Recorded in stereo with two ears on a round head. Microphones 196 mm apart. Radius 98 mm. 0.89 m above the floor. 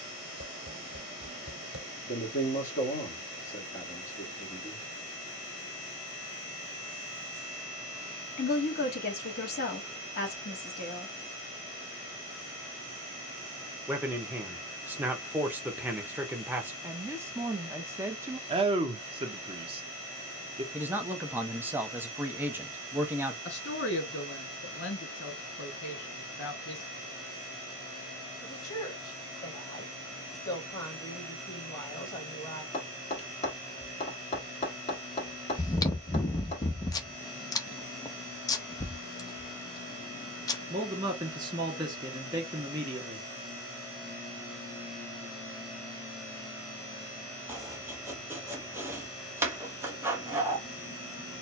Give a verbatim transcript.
Then the thing must go on, said Adams with dignity. And will you go to Guestwick yourself? Asked Missus Dale. Weapon in hand, Snout forced the panic-stricken passer. And this morning I said to... Oh, said the priest. He does not look upon himself as a free agent, working out a story of Dolenz that lends itself to quotation about history. For the church, said I, still pondering between whiles on the arrival. Mold them up into small biscuit and bake them immediately.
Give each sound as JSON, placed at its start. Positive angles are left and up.
{"t": 0.4, "sound": "tapping", "side_deg": -55, "distance_m": 1.5}
{"t": 2.1, "sound": "a man speaking", "side_deg": 35, "distance_m": 1.8}
{"t": 8.4, "sound": "a woman speaking", "side_deg": 50, "distance_m": 1.9}
{"t": 13.9, "sound": "a man speaking", "side_deg": -10, "distance_m": 0.8}
{"t": 16.8, "sound": "a woman speaking", "side_deg": -10, "distance_m": 0.7}
{"t": 18.5, "sound": "a man speaking", "side_deg": -25, "distance_m": 0.8}
{"t": 20.7, "sound": "a man speaking", "side_deg": -10, "distance_m": 0.8}
{"t": 23.4, "sound": "a woman speaking", "side_deg": 55, "distance_m": 1.7}
{"t": 28.4, "sound": "a woman speaking", "side_deg": 15, "distance_m": 1.9}
{"t": 32.7, "sound": "tapping", "side_deg": 30, "distance_m": 2.0}
{"t": 35.6, "sound": "chewing", "side_deg": 15, "distance_m": 0.6}
{"t": 40.7, "sound": "a man speaking", "side_deg": -20, "distance_m": 1.5}
{"t": 47.5, "sound": "chopping", "side_deg": -10, "distance_m": 0.9}